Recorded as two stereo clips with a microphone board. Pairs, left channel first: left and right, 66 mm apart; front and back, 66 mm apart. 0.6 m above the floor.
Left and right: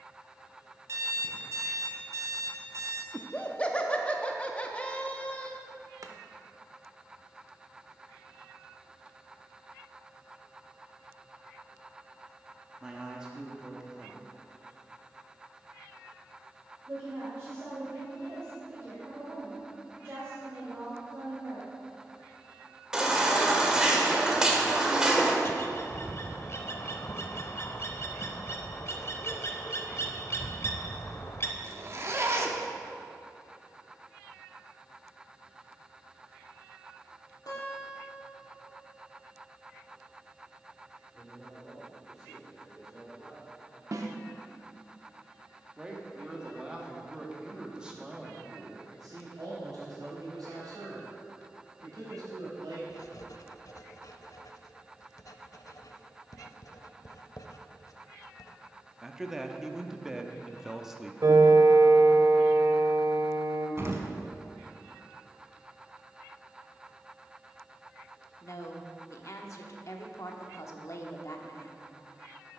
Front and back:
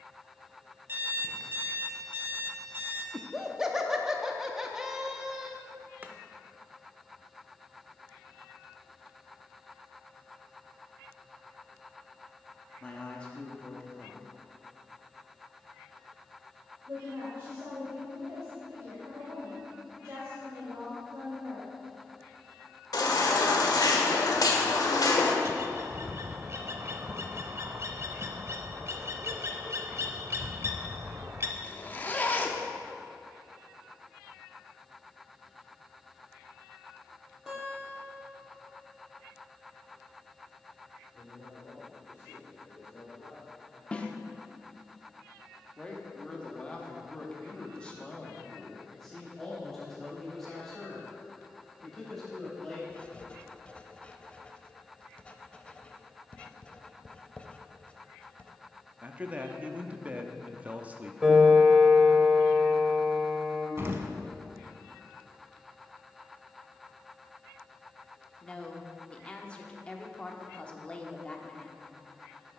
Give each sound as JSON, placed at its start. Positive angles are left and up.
{"t": 0.9, "sound": "an alarm clock", "azimuth_deg": -125, "distance_m": 1.8}
{"t": 3.1, "sound": "laughter", "azimuth_deg": 110, "distance_m": 0.6}
{"t": 6.0, "sound": "chopping", "azimuth_deg": -120, "distance_m": 0.7}
{"t": 12.8, "sound": "a man speaking", "azimuth_deg": -35, "distance_m": 0.9}
{"t": 16.9, "sound": "a woman speaking", "azimuth_deg": -135, "distance_m": 2.0}
{"t": 22.9, "sound": "a baby crying", "azimuth_deg": -10, "distance_m": 1.2}
{"t": 25.4, "sound": "a bird", "azimuth_deg": 135, "distance_m": 0.7}
{"t": 31.6, "sound": "a zipper", "azimuth_deg": -55, "distance_m": 0.7}
{"t": 37.5, "sound": "a guitar", "azimuth_deg": 100, "distance_m": 3.0}
{"t": 41.1, "sound": "a man speaking", "azimuth_deg": -5, "distance_m": 1.5}
{"t": 43.9, "sound": "a snare drum", "azimuth_deg": -70, "distance_m": 0.7}
{"t": 45.8, "sound": "a man speaking", "azimuth_deg": -40, "distance_m": 1.2}
{"t": 48.9, "sound": "a man speaking", "azimuth_deg": -85, "distance_m": 3.5}
{"t": 52.9, "sound": "writing", "azimuth_deg": 70, "distance_m": 0.6}
{"t": 59.0, "sound": "a man speaking", "azimuth_deg": -165, "distance_m": 0.6}
{"t": 61.2, "sound": "a piano", "azimuth_deg": -105, "distance_m": 1.0}
{"t": 63.8, "sound": "an explosion", "azimuth_deg": -130, "distance_m": 0.9}
{"t": 68.4, "sound": "a woman speaking", "azimuth_deg": 70, "distance_m": 0.9}